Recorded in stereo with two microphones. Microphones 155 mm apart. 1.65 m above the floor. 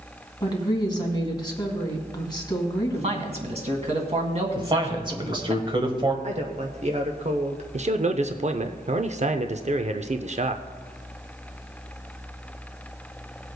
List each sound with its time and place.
0.4 s a woman speaking: 25° left (ahead or behind), 1.9 m
2.9 s a man speaking: 40° right (ahead or behind), 1.8 m
4.5 s a man speaking: 30° right (ahead or behind), 1.4 m
6.2 s a woman speaking: 45° right (ahead or behind), 0.8 m
7.7 s a man speaking: 45° right (ahead or behind), 0.5 m